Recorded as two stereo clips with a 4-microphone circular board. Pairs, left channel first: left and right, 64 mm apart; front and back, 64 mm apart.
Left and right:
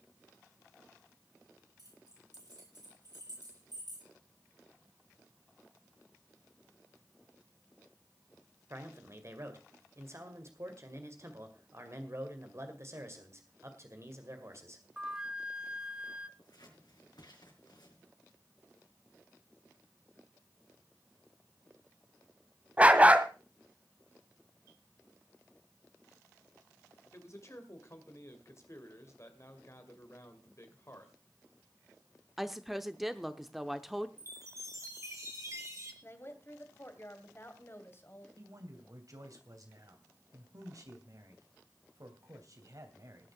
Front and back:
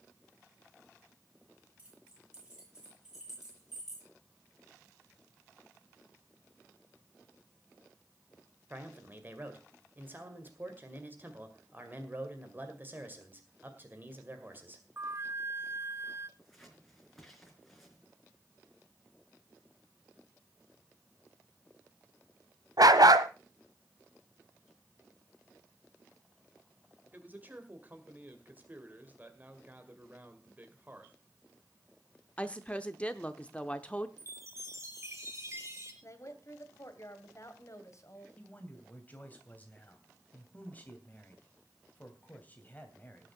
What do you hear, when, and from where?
1.8 s keys jangling: 105° right, 8 m; by 4.1 s 95° right, 9 m
8.7 s a man speaking: 125° right, 2 m
15.0 s a flute: 160° right, 0.6 m
16.4 s scissors: 90° left, 4.5 m
22.8 s a dog barking: 160° right, 1.0 m
27.1 s a man speaking: 125° left, 1.9 m
32.4 s a woman speaking: 10° right, 0.8 m
34.2 s a chime: 135° right, 2.5 m
36.0 s a woman speaking: 40° left, 2 m
38.4 s a man speaking: 60° right, 2.5 m